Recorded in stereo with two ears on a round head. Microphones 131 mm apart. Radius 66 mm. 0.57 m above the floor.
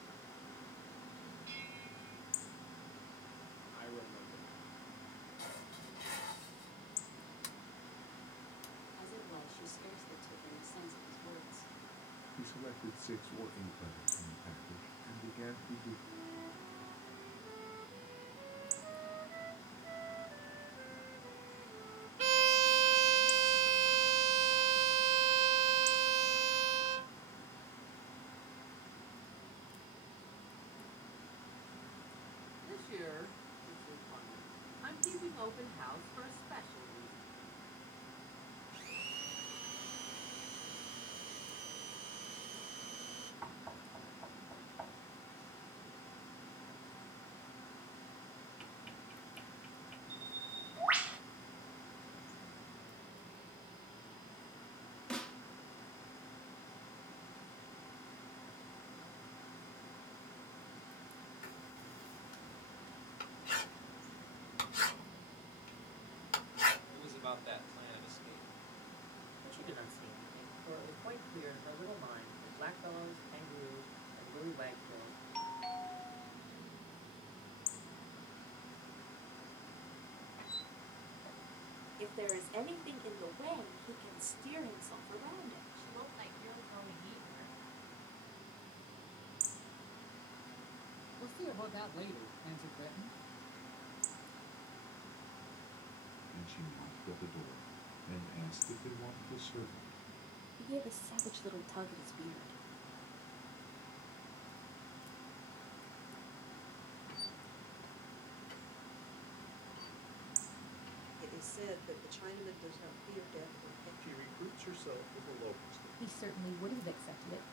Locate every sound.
1.5 s a bell: 20° right (ahead or behind), 0.7 m
3.7 s a man speaking: 20° left (ahead or behind), 0.6 m
5.4 s dishes clattering: 80° left, 2.0 m
7.4 s a sliding door: 50° left (ahead or behind), 0.8 m
9.0 s a woman speaking: 45° left (ahead or behind), 2 m
12.4 s a man speaking: 15° left (ahead or behind), 0.7 m
16.1 s a flute: 25° right (ahead or behind), 0.9 m
22.2 s a violin: 45° right (ahead or behind), 0.5 m
32.7 s a woman speaking: 10° right (ahead or behind), 1.0 m
38.7 s a blender: 70° right (ahead or behind), 1.5 m
43.4 s knocking: 5° right (ahead or behind), 0.8 m
50.1 s a bird: 10° right (ahead or behind), 0.9 m
55.1 s a snare drum: 5° left (ahead or behind), 0.6 m
61.4 s writing: 60° left (ahead or behind), 1.9 m
66.9 s a man speaking: 45° right (ahead or behind), 1.5 m
69.4 s a man speaking: 60° right (ahead or behind), 2 m
75.3 s a doorbell: 5° left (ahead or behind), 1.1 m
80.4 s a squeak: 65° left (ahead or behind), 1.3 m
82.0 s a woman speaking: 35° right (ahead or behind), 1.3 m
85.8 s a woman speaking: 60° right (ahead or behind), 2.0 m
91.2 s a man speaking: 30° left (ahead or behind), 0.8 m
96.3 s a man speaking: 50° left (ahead or behind), 1.5 m
100.6 s a woman speaking: 25° right (ahead or behind), 0.9 m
107.1 s a squeak: 70° left (ahead or behind), 1.0 m
111.2 s a woman speaking: 45° right (ahead or behind), 1.5 m
114.0 s a man speaking: 55° right (ahead or behind), 2.0 m
116.0 s a woman speaking: 30° left (ahead or behind), 0.7 m